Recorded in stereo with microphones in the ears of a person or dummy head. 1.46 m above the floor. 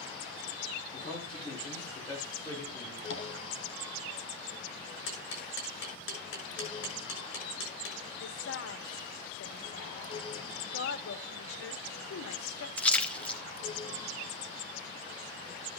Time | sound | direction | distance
0.9 | a man speaking | 35° left (ahead or behind) | 5 m
3.1 | tapping | 75° left (ahead or behind) | 3 m
5.1 | ticking | 70° left (ahead or behind) | 6 m
8.2 | a woman speaking | 90° left | 1.8 m
12.8 | a splash | 5° left (ahead or behind) | 0.7 m